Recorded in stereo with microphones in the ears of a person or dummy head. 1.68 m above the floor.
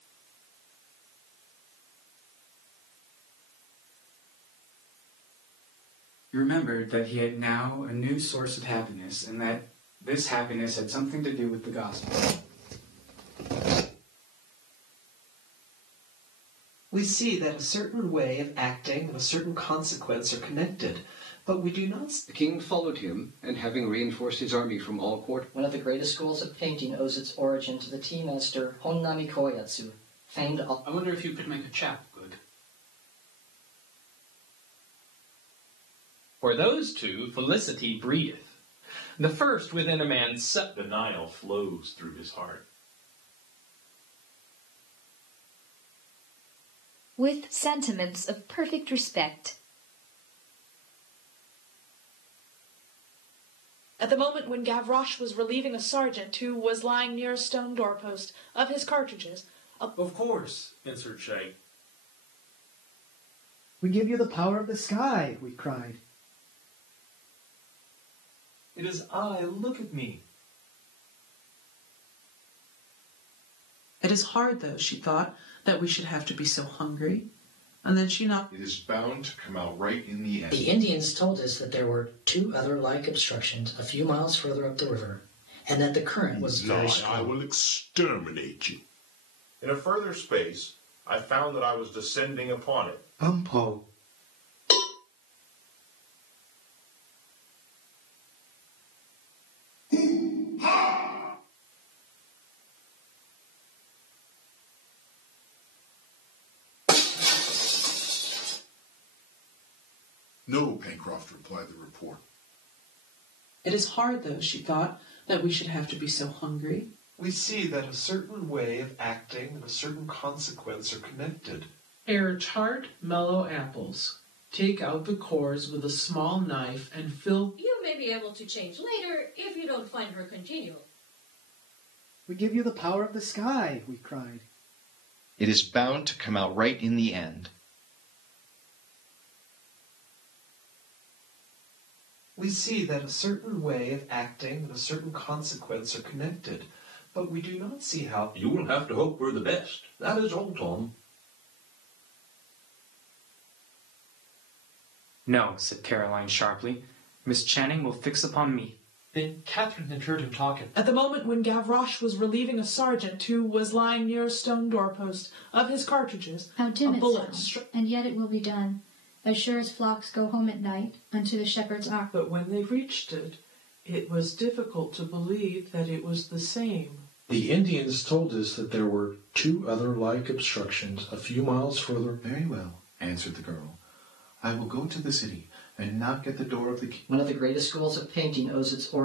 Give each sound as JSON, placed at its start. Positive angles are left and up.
{"t": 6.3, "sound": "a man speaking", "side_deg": 70, "distance_m": 1.8}
{"t": 11.9, "sound": "a zipper", "side_deg": -55, "distance_m": 0.6}
{"t": 16.9, "sound": "a man speaking", "side_deg": -45, "distance_m": 2.0}
{"t": 22.3, "sound": "a man speaking", "side_deg": 0, "distance_m": 2.5}
{"t": 25.5, "sound": "a man speaking", "side_deg": -20, "distance_m": 2.0}
{"t": 30.9, "sound": "a man speaking", "side_deg": -45, "distance_m": 2.5}
{"t": 36.4, "sound": "a man speaking", "side_deg": -20, "distance_m": 1.0}
{"t": 40.7, "sound": "a man speaking", "side_deg": -35, "distance_m": 2.0}
{"t": 47.2, "sound": "a woman speaking", "side_deg": -15, "distance_m": 0.6}
{"t": 54.0, "sound": "a woman speaking", "side_deg": -45, "distance_m": 0.8}
{"t": 60.0, "sound": "a man speaking", "side_deg": 60, "distance_m": 1.1}
{"t": 63.8, "sound": "a man speaking", "side_deg": 15, "distance_m": 0.5}
{"t": 68.8, "sound": "a man speaking", "side_deg": -25, "distance_m": 2.5}
{"t": 74.0, "sound": "a woman speaking", "side_deg": 80, "distance_m": 0.8}
{"t": 78.5, "sound": "a man speaking", "side_deg": -40, "distance_m": 2.5}
{"t": 80.5, "sound": "a man speaking", "side_deg": 65, "distance_m": 1.7}
{"t": 86.3, "sound": "a man speaking", "side_deg": 65, "distance_m": 0.6}
{"t": 89.6, "sound": "a man speaking", "side_deg": -50, "distance_m": 1.7}
{"t": 93.2, "sound": "a man speaking", "side_deg": -55, "distance_m": 1.0}
{"t": 94.7, "sound": "a cowbell", "side_deg": 45, "distance_m": 1.9}
{"t": 99.9, "sound": "a shout", "side_deg": 65, "distance_m": 1.3}
{"t": 106.9, "sound": "breaking glass", "side_deg": -25, "distance_m": 2.5}
{"t": 110.5, "sound": "a man speaking", "side_deg": 60, "distance_m": 0.9}
{"t": 113.7, "sound": "a woman speaking", "side_deg": 30, "distance_m": 1.4}
{"t": 117.2, "sound": "a man speaking", "side_deg": -15, "distance_m": 2.5}
{"t": 122.1, "sound": "a woman speaking", "side_deg": -5, "distance_m": 3.0}
{"t": 127.6, "sound": "a woman speaking", "side_deg": 65, "distance_m": 1.8}
{"t": 132.3, "sound": "a man speaking", "side_deg": -15, "distance_m": 0.6}
{"t": 135.4, "sound": "a man speaking", "side_deg": -5, "distance_m": 0.6}
{"t": 142.4, "sound": "a man speaking", "side_deg": -30, "distance_m": 2.5}
{"t": 148.3, "sound": "a man speaking", "side_deg": -10, "distance_m": 2.0}
{"t": 155.3, "sound": "a man speaking", "side_deg": -50, "distance_m": 0.8}
{"t": 159.2, "sound": "a man speaking", "side_deg": 10, "distance_m": 1.6}
{"t": 160.8, "sound": "a woman speaking", "side_deg": 50, "distance_m": 1.0}
{"t": 166.6, "sound": "a woman speaking", "side_deg": 55, "distance_m": 1.3}
{"t": 172.1, "sound": "a woman speaking", "side_deg": -10, "distance_m": 1.6}
{"t": 177.3, "sound": "a man speaking", "side_deg": 10, "distance_m": 1.0}
{"t": 182.2, "sound": "a man speaking", "side_deg": -10, "distance_m": 1.7}
{"t": 187.1, "sound": "a man speaking", "side_deg": -55, "distance_m": 2.0}